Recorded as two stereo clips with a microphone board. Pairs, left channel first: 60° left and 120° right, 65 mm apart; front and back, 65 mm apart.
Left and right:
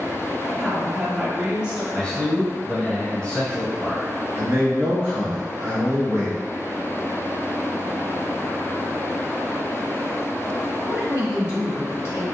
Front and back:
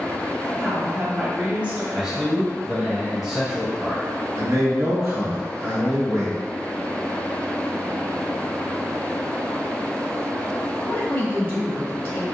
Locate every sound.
0.6 s a woman speaking: 170° right, 0.9 m
1.9 s a man speaking: 110° left, 1.5 m
4.4 s a man speaking: 175° right, 1.3 m
10.8 s a woman speaking: 30° left, 1.9 m